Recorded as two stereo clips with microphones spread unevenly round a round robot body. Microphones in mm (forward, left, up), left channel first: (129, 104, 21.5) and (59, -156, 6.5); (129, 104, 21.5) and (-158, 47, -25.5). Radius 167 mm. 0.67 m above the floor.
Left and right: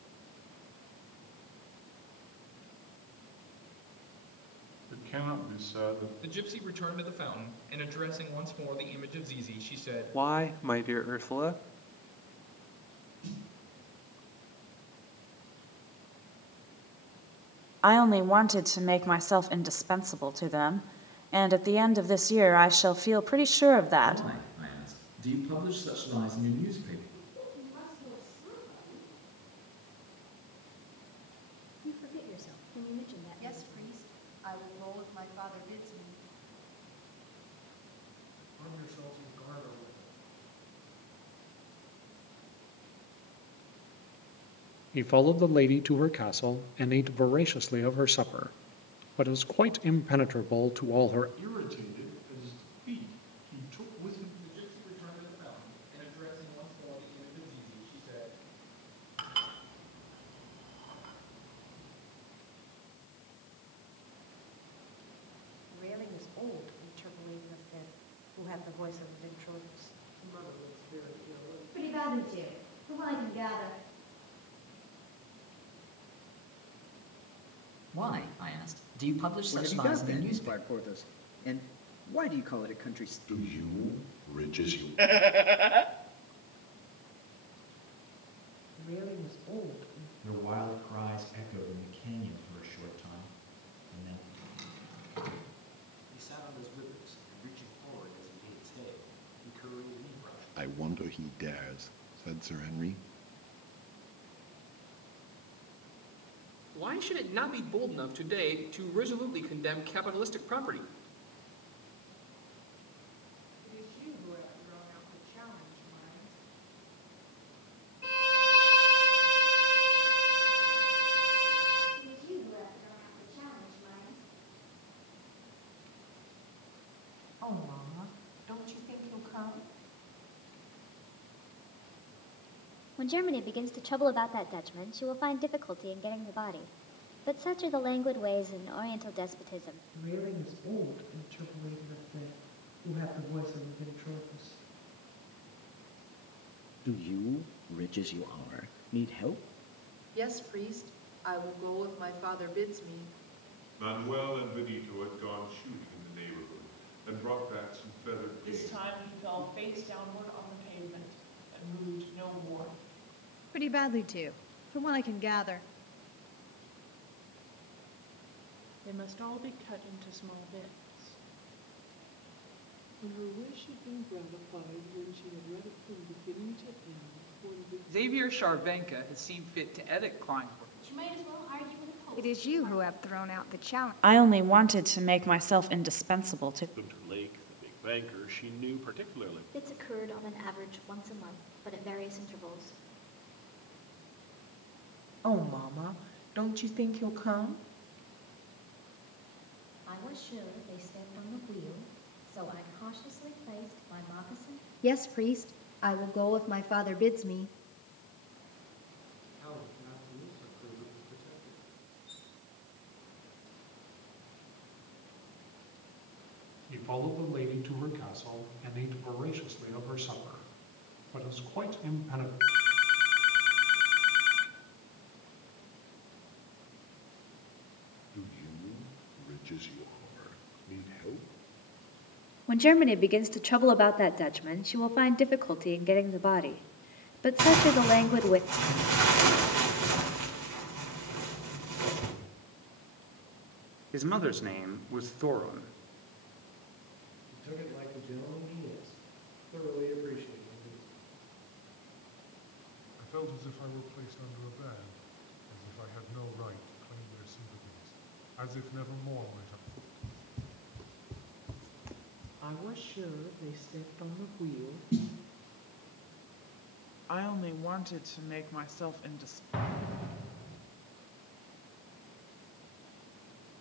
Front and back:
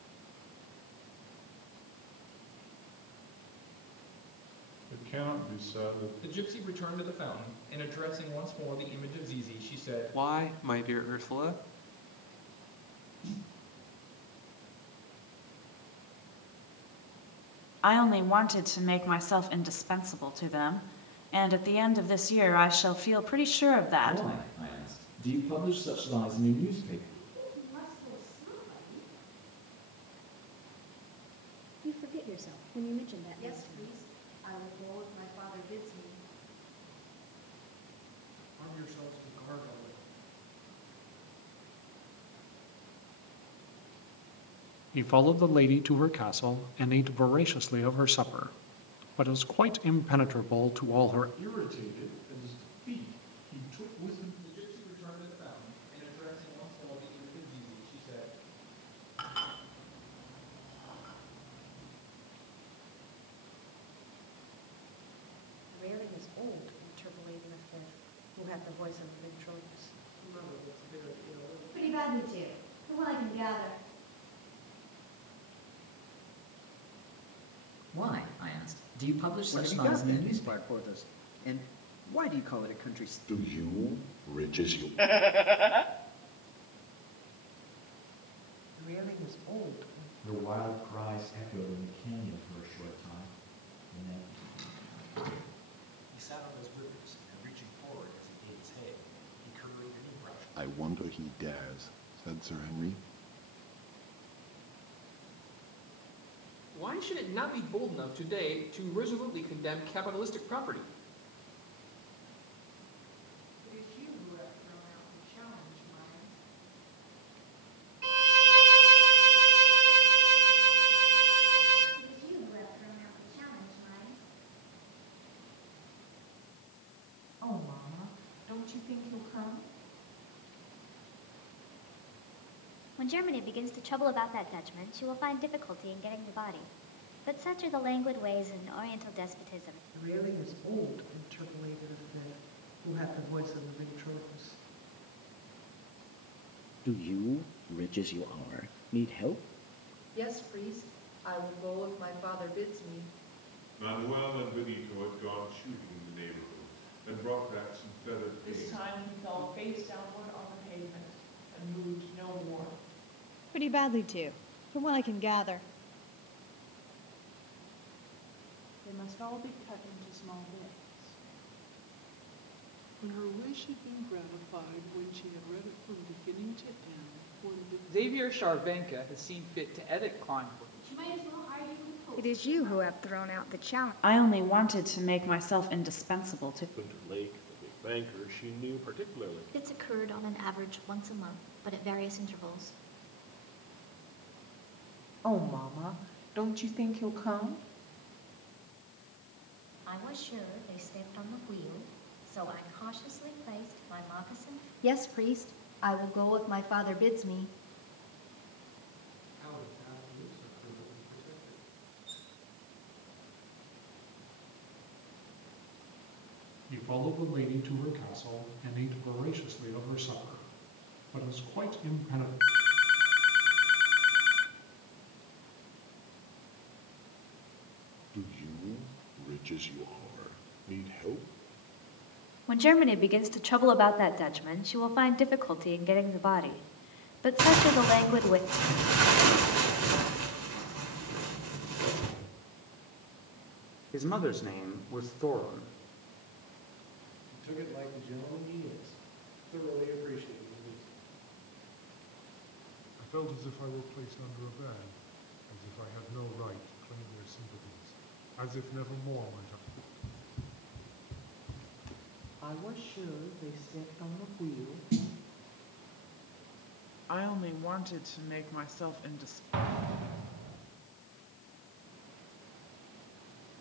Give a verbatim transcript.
It cannot be said that... The gypsy returned to the fountain, and addressing once more the image of Zizi, she said, "Why, my dear Ursula?" "I only wanted to make myself indispensable to them, and at the end of this year I shall feel pretty sure of that." "Why," I asked, "do you publish such lies in your newspaper?" You forget yourself when you mention that. "Yes, priest. I will go if my father bids me." "Arm yourselves to guard a little." He followed the lady to her castle and ate voraciously of her supper, but was quite impenetrable to all her... Irritated at his defeat, he took with him... The gypsy returned to the fountain, and addressing once more the image of Zizi, she said, "Rarely is old," interpolated the fifth, who had the voice of a ventriloquist. "Pretty badly, too, from what I can gather." "Why," I asked, "do you publish such lies in the newspaper?" inquired Porthos. "And why do you call it a country st-" "Do you, rich as you..." The railing was old. Their wild cries echoed in the canyon for a short time, and then... He sat on his withers, and reaching forward as he ate his hay, he curried any questions. "I wonder he dares," said Sir Henry. "Why should it not be bold enough today to resolutely condemn capitalistic property?" "It is you who have thrown out the challenge, Miles." "It is you who have thrown out the challenge, Miles." "Oh, Mama, don't you think he'll come?" "When Germany begins to trouble about that Dutchman, she will find difficulty in getting the body. But such are the languid ways in Oriental despotism." The railing was old, interpolated the fifth, who had the voice of a ventriloquist. "Do you, rich as you are, need help?" "Yes, priest. I will go if my father bids me." Manuel and Benito had gone shooting in the neighborhood and brought back some feathered pigs. This time he fell face downward on the pavement and moved no more. "Pretty badly, too, from what I can gather." "They must all be cut into small bits." When her wish had been gratified, when she had read it from beginning to end, when the... Xavier Charvenka has seen fit to edit Kleinfeld. "You might as well argue with Pope." "It is you who have thrown out the challenge." "I only wanted to make myself indispensable to..." Winter Lake, the big banker, she knew particularly. "It's occurred on an average once a month, but at various intervals." "Oh, Mama, don't you think he'll come?" "I was sure they stepped on the wheel, so I cautiously placed my moccasin." "Yes, priest. I will go if my father bids me." How that is a perfectly protected. He followed the lady to her castle and ate voraciously of her supper, but was quite impenetrable. "Do you, rich as you are, need help?" "When Germany begins to trouble about that Dutchman, she will find difficulty in getting the body. But such are the languid ways..." His mother's name was Thorun. He took it like the gentleman he is, thoroughly appreciating it. "I felt as if I were placed under a ban, as if I had no right to claim their sympathies, as if never more might I..." "I was sure they stepped on the wheel." "I only wanted to make myself indispensable."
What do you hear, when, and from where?
4.9 s a man speaking: 100° right, 3.5 m
6.2 s a man speaking: 55° right, 3.5 m
10.1 s a man speaking: 10° right, 1.0 m
13.2 s a snare drum: 80° right, 5 m
17.8 s a woman speaking: 30° right, 0.9 m
24.1 s a man speaking: 70° right, 10 m
27.1 s a woman speaking: 155° right, 6.5 m
31.8 s a woman speaking: 130° left, 1.8 m
33.4 s a woman speaking: 100° right, 5 m
38.6 s a man speaking: 150° right, 8 m
44.9 s a man speaking: 30° left, 0.7 m
51.4 s a man speaking: 100° right, 7.5 m
54.4 s a man speaking: 80° right, 8.5 m
59.2 s dishes clattering: 70° right, 4.5 m
65.7 s a woman speaking: 125° right, 2.5 m
70.2 s a woman speaking: 120° right, 8 m
71.7 s a woman speaking: 135° right, 6.5 m
77.9 s a man speaking: 115° right, 3 m
79.5 s a man speaking: 40° left, 1.0 m
83.3 s a man speaking: 90° left, 2.5 m
85.0 s laughter: 85° right, 0.9 m
88.8 s a woman speaking: straight behind, 4 m
90.2 s a man speaking: 65° right, 4.5 m
94.3 s a drawer: 110° right, 5 m
96.1 s a man speaking: 150° right, 5.5 m
100.6 s a man speaking: 120° right, 0.6 m
106.8 s a man speaking: 70° right, 2 m
113.6 s a woman speaking: 120° right, 10 m
118.0 s a violin: 170° left, 4.5 m
122.0 s a woman speaking: 145° right, 9 m
127.4 s a woman speaking: 110° right, 4.5 m
133.0 s a woman speaking: straight ahead, 1.1 m
139.9 s a woman speaking: 165° right, 8 m
146.8 s a man speaking: 75° left, 0.6 m
150.2 s a woman speaking: 65° right, 3 m
153.8 s a man speaking: 100° right, 8.5 m
158.4 s a woman speaking: 75° right, 4 m
163.5 s a woman speaking: 75° left, 0.5 m
168.8 s a woman speaking: 75° right, 1.7 m
173.0 s a woman speaking: 175° right, 1.5 m
177.9 s a woman speaking: 95° right, 1.4 m
180.8 s a woman speaking: 95° right, 6.5 m
182.2 s a woman speaking: 60° left, 0.7 m
184.0 s a woman speaking: 55° right, 0.6 m
186.8 s a man speaking: 90° right, 1.4 m
189.5 s a woman speaking: 170° left, 2 m
195.2 s a woman speaking: 90° right, 1.5 m
199.9 s a woman speaking: straight behind, 3.5 m
204.8 s a woman speaking: 20° left, 0.9 m
209.4 s a man speaking: 150° right, 7 m
212.1 s cutlery clinking: 170° left, 6.5 m
216.7 s a man speaking: 115° right, 5 m
222.4 s a phone ringing: 60° left, 0.6 m
228.1 s a man speaking: 130° left, 1.6 m
232.5 s a woman speaking: 15° left, 1.1 m
237.4 s tearing paper: 125° right, 2.5 m
243.9 s a man speaking: 70° right, 1.3 m
247.3 s a man speaking: 135° right, 8.5 m
253.0 s a man speaking: 60° left, 1.8 m
259.7 s footsteps: 45° right, 2.5 m; by 262.3 s 10° right, 1.0 m
262.4 s a woman speaking: 80° right, 1.7 m
264.9 s a snare drum: 170° left, 3.5 m
267.1 s a woman speaking: 55° left, 0.7 m
269.5 s an explosion: 165° left, 3.5 m